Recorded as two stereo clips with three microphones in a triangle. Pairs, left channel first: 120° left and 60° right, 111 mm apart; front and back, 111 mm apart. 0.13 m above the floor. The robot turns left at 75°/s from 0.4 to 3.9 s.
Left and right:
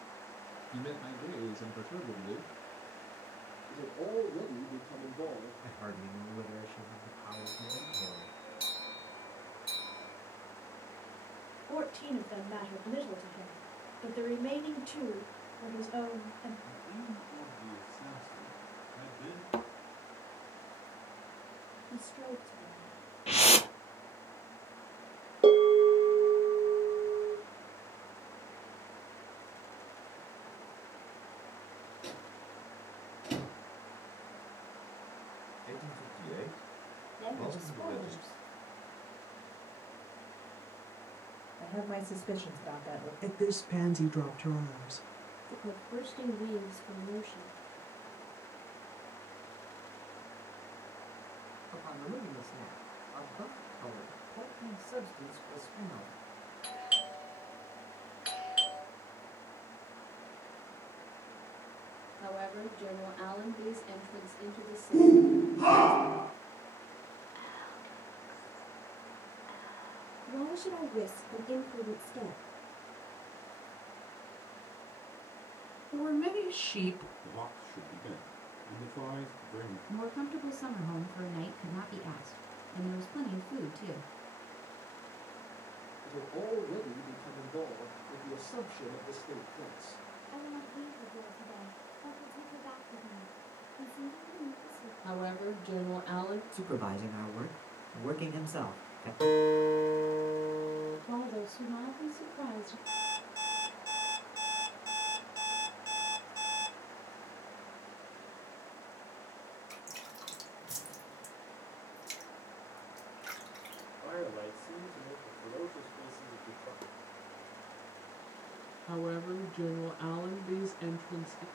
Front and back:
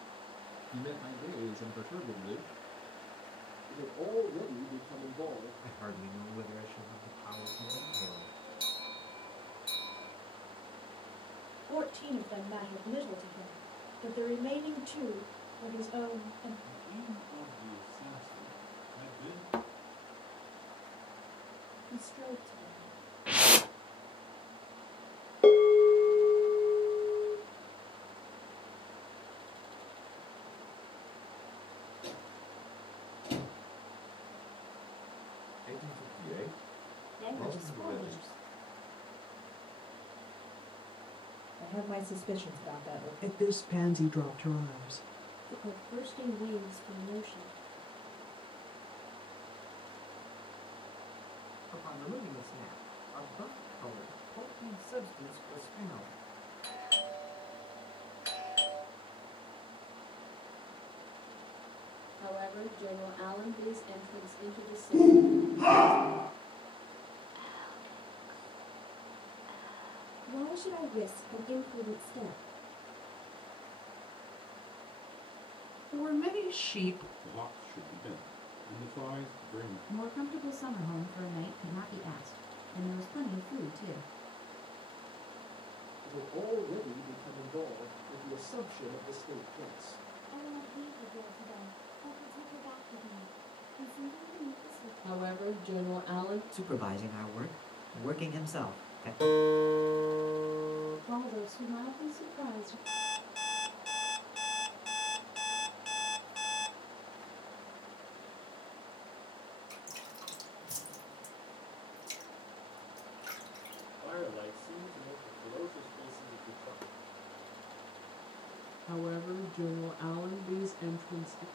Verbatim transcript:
He meant my gaze and perturbedly. It had already become involved. I hardly know whether I shall have the power to make him. Fourteen of them mattered little to him, but the remaining two were his own and the aim of the assassin had been. He strode to them. eighteen fifty-eight. Language spoilers. I have my suspicions about that. At this, Pansy dropped her arms. Like bursting wings from motion. Upon removing the snap, a buff-colored, pulpy substance was found. However, General Allenby's entrance into the city. Why should I risk an imprudent step? There were many sheep. The hawks should be bent, and the flies bring. A more comfortable summer home for a night could not be asked, and there was plenty of food, too. It had already become involved with the assumption of the state prince. I will not leave the girl today. I will take her back with me. And something to meet this with. However, General Allen, supervising our work, working himself. At all those who might have been surprised. Firelight seemed to make the ferocious faces of the truck. However, General Allenby's entrance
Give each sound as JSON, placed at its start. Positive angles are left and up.
{"t": 0.7, "sound": "a man speaking", "azimuth_deg": -145, "distance_m": 1.3}
{"t": 3.7, "sound": "a man speaking", "azimuth_deg": 150, "distance_m": 2.0}
{"t": 5.6, "sound": "a man speaking", "azimuth_deg": -35, "distance_m": 1.1}
{"t": 7.3, "sound": "a bell", "azimuth_deg": 150, "distance_m": 3.0}
{"t": 11.7, "sound": "a woman speaking", "azimuth_deg": -165, "distance_m": 2.5}
{"t": 16.6, "sound": "a man speaking", "azimuth_deg": -175, "distance_m": 2.5}
{"t": 19.5, "sound": "a thud", "azimuth_deg": 105, "distance_m": 0.8}
{"t": 21.9, "sound": "a woman speaking", "azimuth_deg": 150, "distance_m": 1.5}
{"t": 23.3, "sound": "a whoosh", "azimuth_deg": 100, "distance_m": 0.6}
{"t": 25.4, "sound": "a bell", "azimuth_deg": -75, "distance_m": 0.8}
{"t": 32.0, "sound": "a microwave", "azimuth_deg": -150, "distance_m": 3.0}
{"t": 35.7, "sound": "a man speaking", "azimuth_deg": 60, "distance_m": 1.5}
{"t": 37.2, "sound": "a woman speaking", "azimuth_deg": 105, "distance_m": 1.7}
{"t": 41.6, "sound": "a woman speaking", "azimuth_deg": 175, "distance_m": 2.5}
{"t": 43.2, "sound": "a woman speaking", "azimuth_deg": 65, "distance_m": 1.3}
{"t": 45.6, "sound": "a woman speaking", "azimuth_deg": -160, "distance_m": 1.8}
{"t": 51.7, "sound": "a man speaking", "azimuth_deg": -45, "distance_m": 1.1}
{"t": 56.6, "sound": "a doorbell", "azimuth_deg": -135, "distance_m": 2.5}
{"t": 62.2, "sound": "a woman speaking", "azimuth_deg": -150, "distance_m": 2.0}
{"t": 64.9, "sound": "a shout", "azimuth_deg": 75, "distance_m": 2.5}
{"t": 67.3, "sound": "whispering", "azimuth_deg": 170, "distance_m": 1.3}
{"t": 70.3, "sound": "a woman speaking", "azimuth_deg": 160, "distance_m": 2.0}
{"t": 75.9, "sound": "a woman speaking", "azimuth_deg": 60, "distance_m": 1.2}
{"t": 77.2, "sound": "a man speaking", "azimuth_deg": 65, "distance_m": 2.0}
{"t": 79.9, "sound": "a woman speaking", "azimuth_deg": 40, "distance_m": 1.3}
{"t": 86.0, "sound": "a man speaking", "azimuth_deg": 140, "distance_m": 3.0}
{"t": 90.3, "sound": "a woman speaking", "azimuth_deg": -170, "distance_m": 3.0}
{"t": 95.0, "sound": "a woman speaking", "azimuth_deg": 150, "distance_m": 2.0}
{"t": 96.5, "sound": "a man speaking", "azimuth_deg": -80, "distance_m": 1.1}
{"t": 99.2, "sound": "a guitar", "azimuth_deg": 165, "distance_m": 2.5}
{"t": 101.1, "sound": "a woman speaking", "azimuth_deg": 125, "distance_m": 2.5}
{"t": 102.9, "sound": "an alarm clock", "azimuth_deg": -85, "distance_m": 0.7}
{"t": 109.7, "sound": "dripping", "azimuth_deg": -145, "distance_m": 1.3}
{"t": 114.0, "sound": "a man speaking", "azimuth_deg": 180, "distance_m": 2.5}
{"t": 116.8, "sound": "chopping", "azimuth_deg": -75, "distance_m": 0.6}
{"t": 118.9, "sound": "a woman speaking", "azimuth_deg": 45, "distance_m": 1.3}